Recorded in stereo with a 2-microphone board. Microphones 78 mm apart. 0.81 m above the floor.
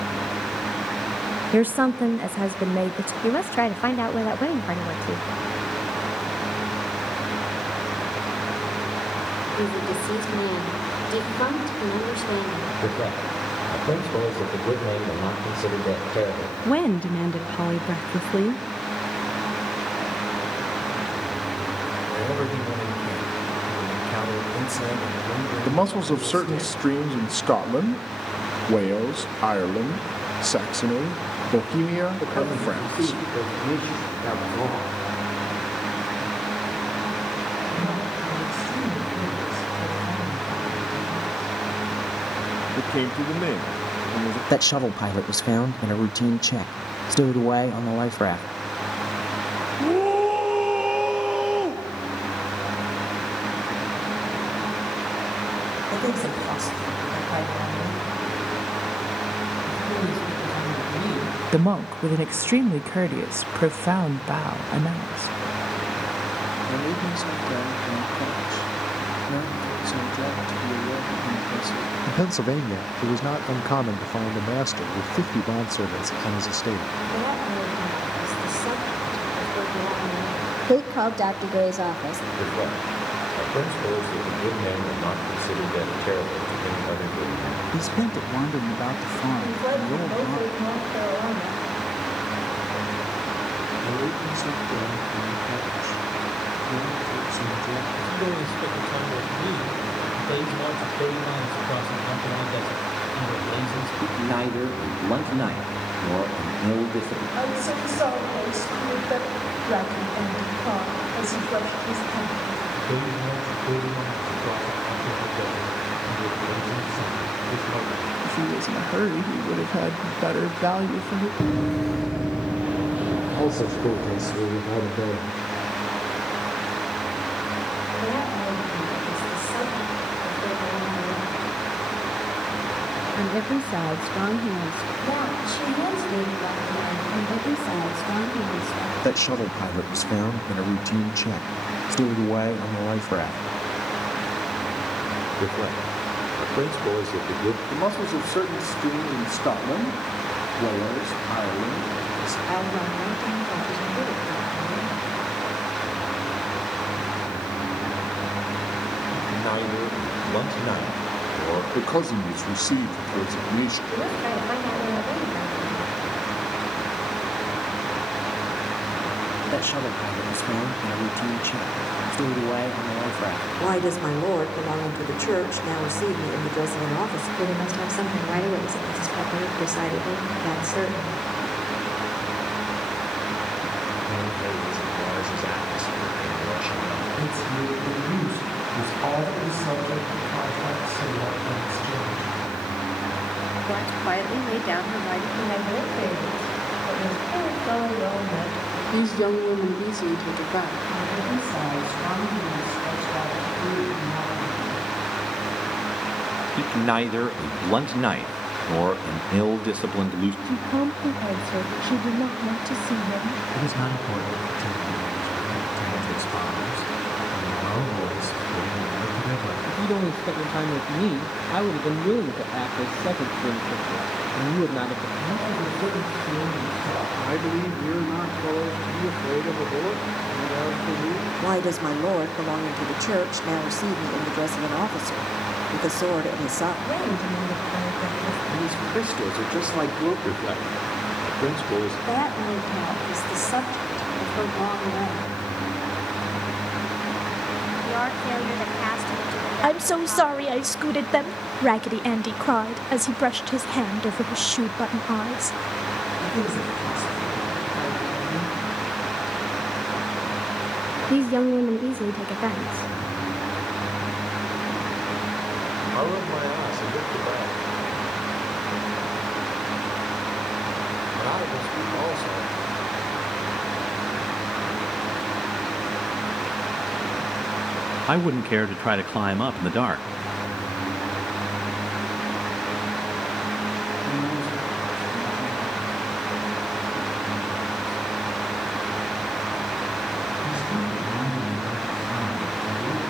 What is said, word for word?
Here's something that has been made. We must try to find out where that wedding party went to. Is a deceased man, defunct in understanding. Regret. The principle is that the good man will not consider death terrible. When? Demanded Polly breathlessly. Wherever he went in camp, he encountered incident and the muscles of certain streams in Scotland, Wales, Ireland, Saxony, Bohemia, and France. It came to the name. That shuttle pilot was found in a routine check, stowed away on the life raft. I think it's impossible. The monk, with an extremely courteous, profound bow, announced. The ladies of Grand Point College. None felt so glad to be aware of the impressive. In Pennsylvania, it was not uncommon to find a master with fifty bondservants on his estate. Who called Doctor Gray's office? Reflect. Our principle is that the good man will not consider death terrible to any other good man. He spent it wandering about the farm in the old barn. The ladies of Grand Point College. None felt so glad. You go and spend the time with me. Days march of thirty miles across the Continental Desert under blazes. Neither blunt knife nor an ill discipline. I said sorrows with that racket and the car as he brushed his hand. Days march of thirty miles across the Continental Desert under blazing sun. If he was in a hurry, he would have had better value for it. All such protests were without a day. On every side, strong hands. Yeah, she was dating that man. On every side, strong hands. That shuttle pilot was found in a routine check, stowed away on the life raft. Reflect. The principle is that the good... The muscles of certain streams in Scotland, Wales, Ireland... Neither blunt knife or the cousin was received for resignation. We must try to find out where that wedding party went. That shuttle pilot was found in a routine check, stowed away on the life raft. Why does my lord, belonging to the church, now receive me in the dress of an officer? Well, they must have something right away, said Missus Pepper, decidedly. That's certain. It's here the use is always subject to contract, sale, and exchange. Blanche quietly laid down her writing and had no favors, but was very thoroughly well met. These young women easily take it back. On every side, strong hands stretched out through the mountain. Keep neither a blunt knife nor an ill-disciplined loose. She promptly answered she did not want to see him. It is not important to his fathers. If you'd only spent your time with me, I would have been willing to act as second string sister, and you would not have been. I believe you're not supposed to be afraid of a bullet. Why does my lord, belonging to the church, now receive me in the dress of an officer, with a sword at his side? These crystals are just like blood reflect. The principle is that locale is the subject of her long letter. Your failure to cast him into the... I'm so sorry I scooted them, Raggedy Andy cried as he brushed his hand over his shoe-button eyes. These young women easily take offense. I rub my eyes and lift the back. But I will speak also. I wouldn't care to try to climb up in the dark.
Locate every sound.
1.5 s a woman speaking: 25° right (ahead or behind), 0.6 m
3.2 s a woman speaking: 30° left (ahead or behind), 0.5 m
9.6 s a woman speaking: 75° left (ahead or behind), 3 m
12.8 s a man speaking: 45° left (ahead or behind), 2.5 m
16.6 s a woman speaking: 20° left (ahead or behind), 0.9 m
22.1 s a man speaking: centre (ahead or behind), 4.5 m
25.6 s a man speaking: 5° left (ahead or behind), 1.3 m
32.2 s a man speaking: 20° left (ahead or behind), 3 m
37.7 s a woman speaking: 45° right (ahead or behind), 7.5 m
42.8 s a man speaking: 30° left (ahead or behind), 0.9 m
44.5 s a man speaking: 55° left (ahead or behind), 0.6 m
49.8 s a scream: 10° right (ahead or behind), 1.6 m
55.9 s a woman speaking: 50° right (ahead or behind), 5.5 m
59.7 s a man speaking: 65° left (ahead or behind), 7 m
61.5 s a woman speaking: 35° right (ahead or behind), 0.7 m
66.7 s a man speaking: 65° left (ahead or behind), 1.7 m
72.1 s a man speaking: 50° left (ahead or behind), 0.5 m
77.1 s a woman speaking: 70° right (ahead or behind), 3 m
80.7 s a woman speaking: 50° right (ahead or behind), 1.1 m
82.4 s a man speaking: 30° left (ahead or behind), 4 m
87.7 s a man speaking: 50° left (ahead or behind), 0.7 m
89.4 s a woman speaking: 55° right (ahead or behind), 4 m
93.8 s a man speaking: 45° right (ahead or behind), 2.5 m
98.0 s a man speaking: 80° right, 2.5 m
100.2 s a man speaking: 75° left (ahead or behind), 4.5 m
104.0 s a man speaking: 30° right (ahead or behind), 1.7 m
107.4 s a woman speaking: 40° right (ahead or behind), 5.5 m
112.8 s a man speaking: 75° right (ahead or behind), 4 m
118.2 s a woman speaking: 35° right (ahead or behind), 1.1 m
121.4 s running footsteps: 15° left (ahead or behind), 0.8 m; by 124.4 s 25° right (ahead or behind), 2.5 m
123.4 s a man speaking: 55° left (ahead or behind), 2 m
128.0 s a woman speaking: 30° left (ahead or behind), 4 m
133.1 s a woman speaking: 15° right (ahead or behind), 0.7 m
135.0 s a woman speaking: 75° left (ahead or behind), 4.5 m
137.1 s a woman speaking: 45° left (ahead or behind), 5 m
139.0 s a man speaking: 45° left (ahead or behind), 1.3 m
145.4 s a man speaking: 55° right (ahead or behind), 1.9 m
147.7 s a man speaking: 50° left (ahead or behind), 2 m
152.5 s a woman speaking: 10° left (ahead or behind), 3 m
159.1 s a man speaking: 65° left (ahead or behind), 4 m
161.8 s a man speaking: 60° left (ahead or behind), 1.6 m
163.9 s a woman speaking: 20° right (ahead or behind), 4 m
169.5 s a man speaking: 35° left (ahead or behind), 1.4 m
173.6 s a woman speaking: 35° left (ahead or behind), 3 m
177.4 s a woman speaking: 10° right (ahead or behind), 2.5 m
184.1 s a man speaking: 10° right (ahead or behind), 3 m
187.2 s a woman speaking: 30° right (ahead or behind), 6.5 m
193.7 s a woman speaking: 25° left (ahead or behind), 2.0 m
195.4 s a woman speaking: 20° left (ahead or behind), 4.5 m
198.9 s a woman speaking: 60° left (ahead or behind), 1.8 m
200.9 s a woman speaking: 20° right (ahead or behind), 6.5 m
206.6 s a man speaking: 15° right (ahead or behind), 1.0 m
210.4 s a woman speaking: 65° right (ahead or behind), 1.2 m
213.6 s a man speaking: 35° left (ahead or behind), 6.5 m
219.7 s a man speaking: 15° left (ahead or behind), 1.0 m
225.2 s a man speaking: 85° right, 9.5 m
227.2 s a man speaking: 15° right (ahead or behind), 2.5 m
231.4 s a woman speaking: 50° right (ahead or behind), 1.4 m
236.8 s a woman speaking: 35° left (ahead or behind), 5 m
238.5 s a man speaking: 15° right (ahead or behind), 2 m
240.2 s a man speaking: 10° left (ahead or behind), 1.9 m
242.1 s a woman speaking: 40° left (ahead or behind), 3 m
247.9 s a woman speaking: 10° left (ahead or behind), 1.5 m
249.6 s a woman speaking: 5° right (ahead or behind), 0.6 m
256.2 s a woman speaking: 35° left (ahead or behind), 8.5 m
261.1 s a woman speaking: 25° right (ahead or behind), 1.1 m
265.9 s a man speaking: 65° right (ahead or behind), 2.5 m
271.2 s a man speaking: 70° right (ahead or behind), 3.5 m
278.1 s a man speaking: 20° right (ahead or behind), 0.7 m
284.1 s a man speaking: 30° left (ahead or behind), 8.5 m
290.4 s a man speaking: 15° right (ahead or behind), 7.5 m